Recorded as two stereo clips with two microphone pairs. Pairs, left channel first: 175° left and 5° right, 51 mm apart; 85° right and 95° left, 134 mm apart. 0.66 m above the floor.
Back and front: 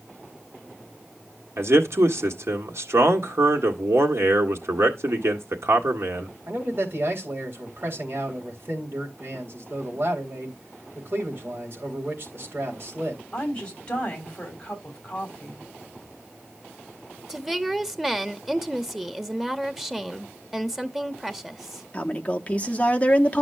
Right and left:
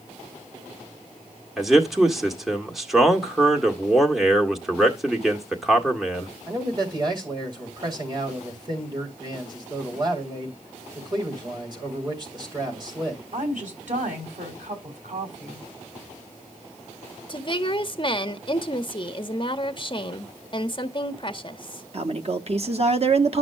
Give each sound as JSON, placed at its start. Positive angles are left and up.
{"t": 1.6, "sound": "a man speaking", "azimuth_deg": 5, "distance_m": 1.6}
{"t": 6.5, "sound": "a man speaking", "azimuth_deg": 40, "distance_m": 3.5}
{"t": 13.3, "sound": "a woman speaking", "azimuth_deg": 115, "distance_m": 3.5}
{"t": 17.3, "sound": "a woman speaking", "azimuth_deg": -85, "distance_m": 0.9}
{"t": 21.9, "sound": "a woman speaking", "azimuth_deg": 125, "distance_m": 0.9}